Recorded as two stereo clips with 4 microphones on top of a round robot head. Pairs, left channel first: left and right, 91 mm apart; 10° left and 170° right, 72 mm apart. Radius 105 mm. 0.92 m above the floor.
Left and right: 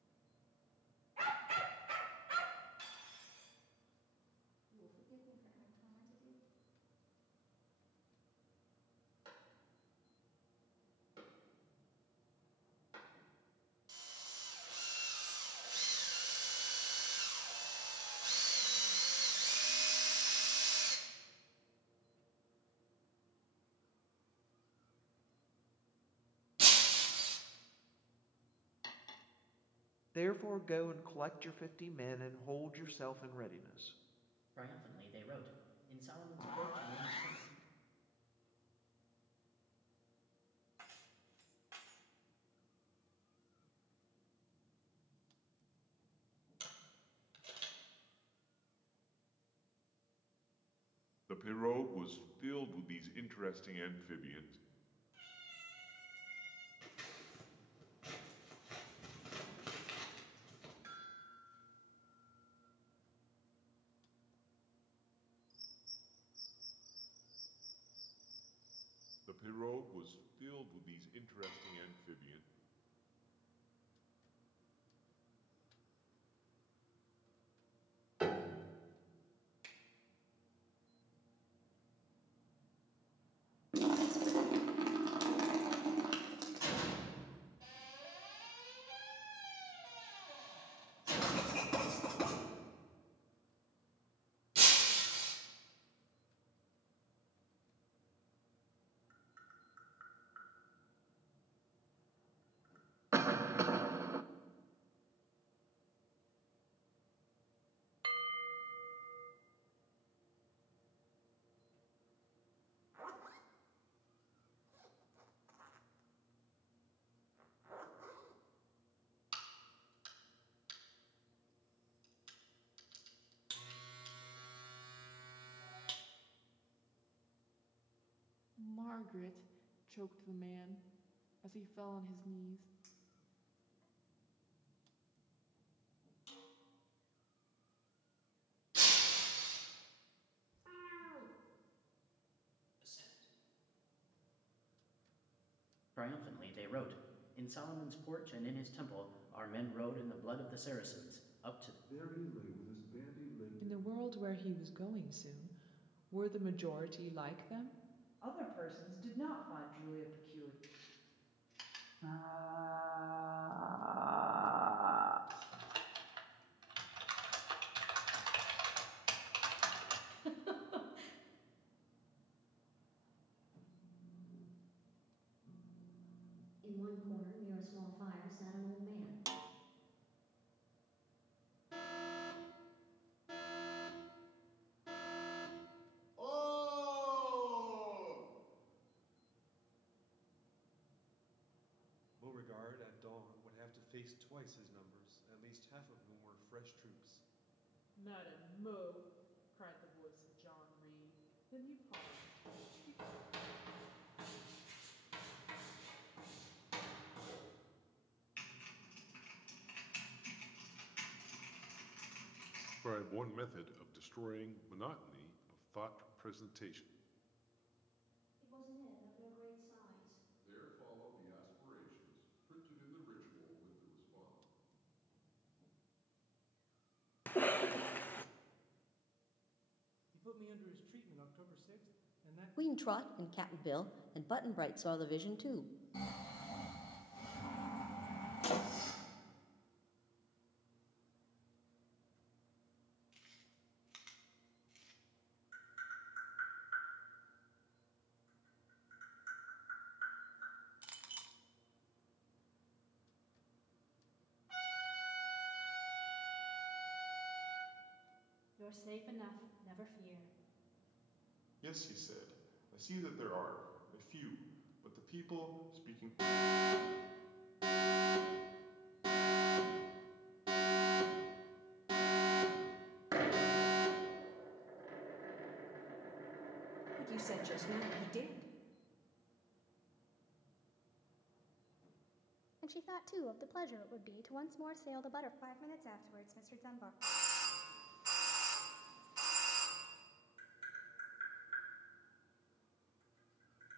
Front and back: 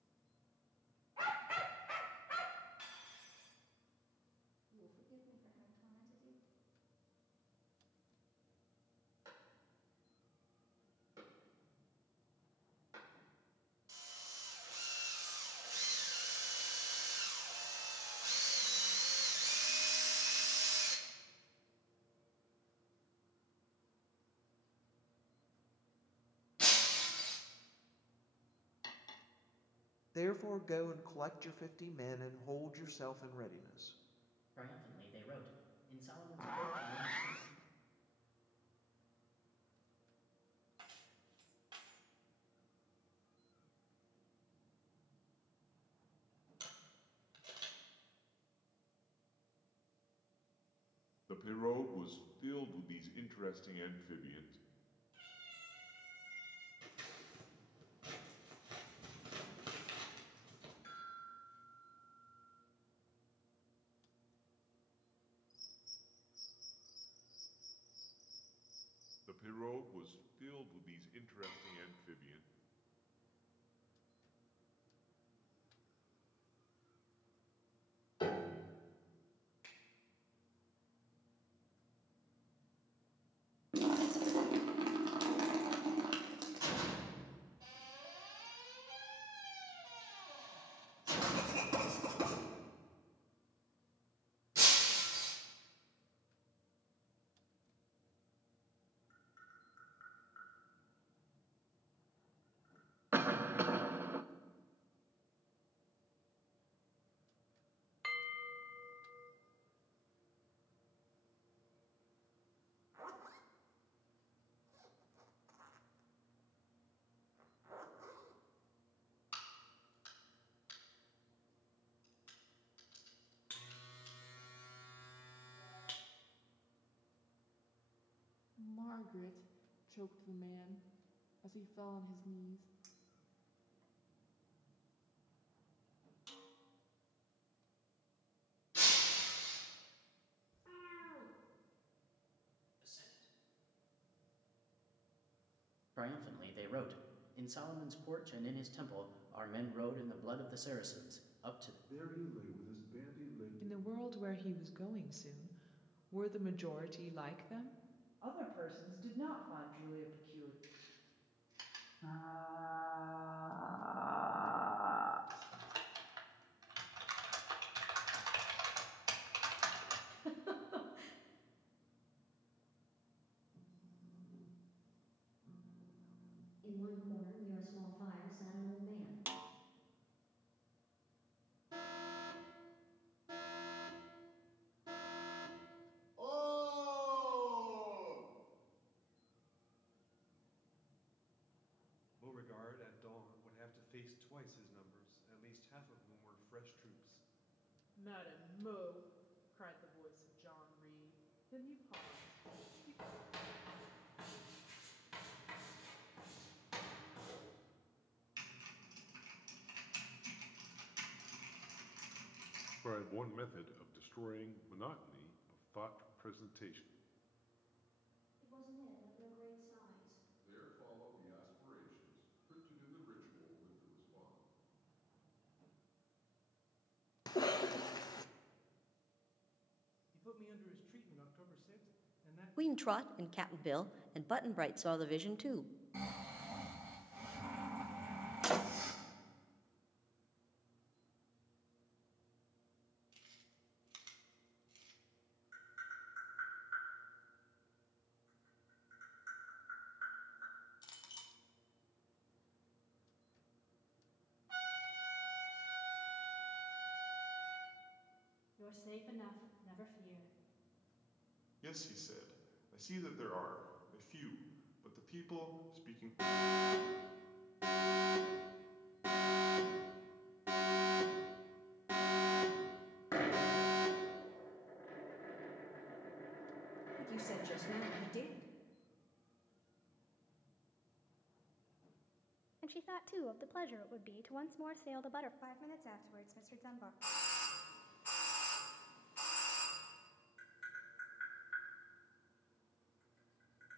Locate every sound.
1.2 s a dog barking: 125° right, 0.6 m; by 2.6 s 60° right, 1.1 m
2.8 s cutlery clinking: 95° right, 6 m
4.7 s a woman speaking: 130° right, 6.5 m
9.2 s a clap: 125° right, 4.5 m
13.9 s a drill: 130° right, 1.4 m
26.6 s breaking glass: 70° right, 0.8 m
28.8 s cutlery clinking: 40° left, 0.5 m
30.1 s a woman speaking: 25° left, 0.7 m
34.6 s a man speaking: 60° right, 1.7 m
36.4 s a zipper: 85° left, 0.6 m
40.8 s keys jangling: 155° right, 0.8 m
46.6 s a camera shutter: 130° right, 1.0 m
51.3 s a man speaking: 10° left, 0.8 m
55.1 s a cat meowing: 155° right, 2.5 m
56.8 s scissors: 175° right, 1.7 m
60.8 s a chime: 40° right, 4 m
65.5 s a bird: 10° left, 1.0 m
69.3 s a man speaking: 95° right, 0.7 m
71.4 s cutlery clinking: 50° right, 4 m
78.2 s a piano: 10° right, 1.5 m
79.6 s a finger snap: 55° right, 3 m
83.7 s a splash: 145° right, 0.7 m
86.6 s a door slam: 140° right, 6 m
91.2 s writing: straight behind, 6 m
94.5 s breaking glass: 110° right, 1.5 m
99.1 s tapping: 30° right, 3 m
103.1 s a cough: 130° right, 0.6 m
108.0 s a bell: 75° right, 0.9 m
112.9 s a zipper: 145° right, 1.0 m
119.3 s a crack: 60° right, 1.8 m
123.5 s a buzzer: 55° right, 1.1 m
128.6 s a woman speaking: 5° left, 0.7 m
132.8 s a clink: 155° left, 1.6 m
136.3 s a snare drum: 100° left, 2.5 m
138.7 s breaking glass: 55° right, 5.5 m
140.5 s a cat meowing: 55° right, 3.5 m
142.8 s a man speaking: 100° right, 5 m
146.0 s a man speaking: 160° left, 1.3 m
151.9 s a man speaking: 155° left, 4 m
153.6 s a woman speaking: 85° right, 0.8 m
158.2 s a woman speaking: straight behind, 1.3 m
160.6 s chewing: straight behind, 2.5 m
162.0 s frying: 60° right, 0.8 m
165.3 s typing on a keyboard: 130° right, 0.8 m
170.1 s a giggle: 110° right, 1.3 m
173.5 s a phone buzzing: 120° left, 1.2 m
176.6 s a woman speaking: 45° right, 3 m
179.3 s a snare drum: 120° right, 0.7 m
181.7 s an alarm: straight behind, 4 m
186.2 s a shout: straight behind, 3.5 m
192.2 s a man speaking: 60° right, 1.1 m
198.0 s a woman speaking: 75° left, 1.0 m
201.9 s writing: 85° right, 5 m
208.4 s typing on a keyboard: 165° left, 1.9 m
212.8 s a man speaking: straight ahead, 0.8 m
218.4 s a woman speaking: 95° right, 5.5 m
220.4 s a man speaking: 115° right, 5.5 m
227.3 s a cough: 20° left, 0.7 m
230.1 s a man speaking: 65° right, 1.0 m
232.6 s a woman speaking: 110° left, 0.5 m
235.9 s snoring: 140° left, 3 m
238.4 s a door slam: 105° left, 0.5 m
243.1 s chewing: 175° right, 0.6 m
245.5 s tapping: 120° right, 4.5 m
250.8 s a clink: 15° right, 0.6 m
254.5 s a trumpet: straight behind, 4.5 m
258.6 s a woman speaking: 45° right, 1.5 m
261.6 s a man speaking: 75° right, 1.6 m
266.2 s an alarm: 110° right, 2 m
273.1 s a dropped coin: 45° right, 6 m
277.0 s a woman speaking: 40° right, 1.6 m
282.6 s a woman speaking: 60° left, 0.6 m
285.4 s a woman speaking: 45° left, 1.0 m
287.0 s a doorbell: 50° right, 2.5 m
290.4 s tapping: 80° right, 3.5 m